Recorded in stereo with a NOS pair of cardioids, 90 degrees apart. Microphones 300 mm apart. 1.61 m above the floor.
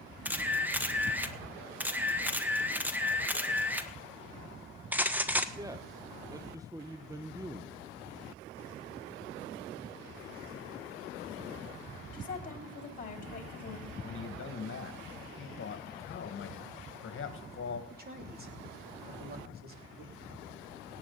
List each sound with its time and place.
0.2 s a camera shutter: 5° right, 1.2 m
5.5 s a man speaking: 10° right, 0.7 m
12.1 s a woman speaking: 25° left, 3.5 m
14.0 s a man speaking: 45° left, 1.8 m
17.9 s a man speaking: 30° right, 3 m